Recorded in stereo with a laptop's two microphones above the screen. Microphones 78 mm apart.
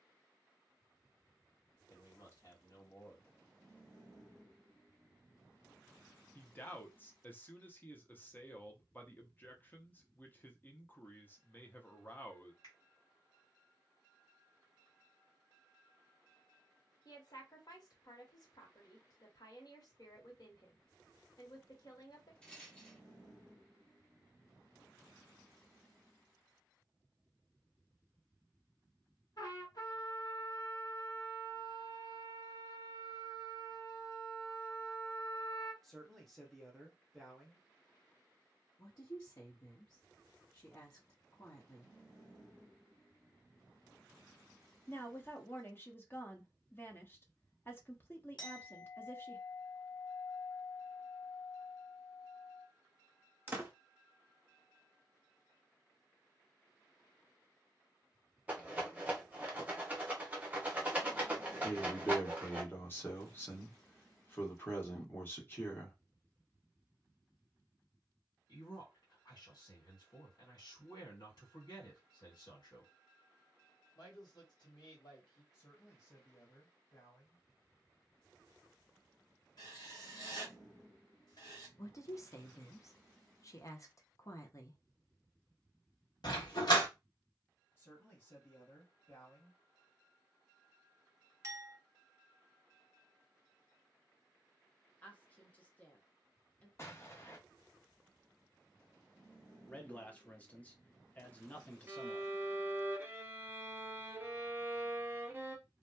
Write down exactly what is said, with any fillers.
Then we must have no more. He doubts, as soon as he is assailed by the objections which his inquiries may have aroused. He had sacrificed part of his property to the pioneer spirit within him, and with the killing of the Certainly, said the other, bowing. What did you say, Bibbs? She asked quietly. Now, without warning, she was gone, vanished, as completely absent as if she... Here we barricaded ourselves, and for the present were secure. Iraq, I shall say henceforth, and I swear not to forget it, said Sancho. Michaels looked to me like he... Certainly, said the other, bowing. What did you say, Bibbs? She asked quietly. Certainly, said the other, bowing. Ask him to stamp. And... Red glass, for instance, adds nothing to sunlight.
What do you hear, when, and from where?
1.9 s a man speaking: 55° left (ahead or behind), 1.0 m
6.3 s a man speaking: 25° left (ahead or behind), 0.6 m
12.6 s a finger snap: 75° left (ahead or behind), 1.3 m
17.1 s a woman speaking: 55° left (ahead or behind), 1.2 m
22.4 s a rattle: 10° left (ahead or behind), 1.0 m
29.4 s a trumpet: 65° left (ahead or behind), 0.9 m
35.8 s a man speaking: 5° left (ahead or behind), 0.6 m
38.8 s a woman speaking: 55° left (ahead or behind), 1.0 m
44.9 s a woman speaking: 25° left (ahead or behind), 0.8 m
48.4 s a clink: 65° left (ahead or behind), 1.5 m
53.5 s a door slam: 25° right (ahead or behind), 0.8 m
58.5 s a rattle: 20° right (ahead or behind), 0.8 m
61.6 s a man speaking: 25° left (ahead or behind), 1.1 m
68.5 s a man speaking: 60° left (ahead or behind), 1.6 m
74.0 s a woman speaking: 65° left (ahead or behind), 1.3 m
75.5 s a man speaking: 55° left (ahead or behind), 1.2 m
79.6 s writing: 55° left (ahead or behind), 1.5 m
81.8 s a woman speaking: 40° left (ahead or behind), 0.6 m
86.2 s a dog barking: 65° left (ahead or behind), 0.9 m
87.8 s a man speaking: 30° left (ahead or behind), 1.3 m
91.4 s a clink: 35° right (ahead or behind), 0.5 m
95.0 s a woman speaking: 20° left (ahead or behind), 0.6 m
96.8 s an explosion: 35° left (ahead or behind), 0.5 m
99.7 s a man speaking: 20° left (ahead or behind), 0.7 m
101.9 s a violin: 30° right (ahead or behind), 0.5 m